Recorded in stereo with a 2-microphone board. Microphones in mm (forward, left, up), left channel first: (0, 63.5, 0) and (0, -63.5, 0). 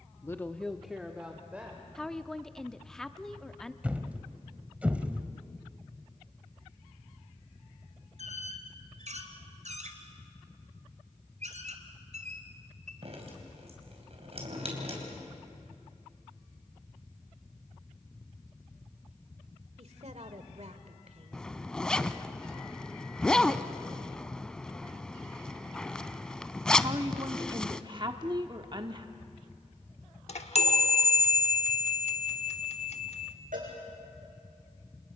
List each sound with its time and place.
0.2 s a woman speaking: 20° left (ahead or behind), 0.8 m; by 1.9 s 10° right (ahead or behind), 2.5 m
1.9 s a woman speaking: 5° left (ahead or behind), 0.7 m
3.8 s a thud: 10° right (ahead or behind), 1.1 m
8.2 s a squeak: 65° right (ahead or behind), 1.7 m
13.0 s dripping: 50° right (ahead or behind), 4.5 m
19.8 s a woman speaking: 60° right (ahead or behind), 1.6 m
21.3 s a zipper: 5° left (ahead or behind), 0.6 m
26.8 s a woman speaking: 40° right (ahead or behind), 1.0 m
30.3 s a chime: 55° left (ahead or behind), 1.1 m
33.5 s a cowbell: 85° right, 8 m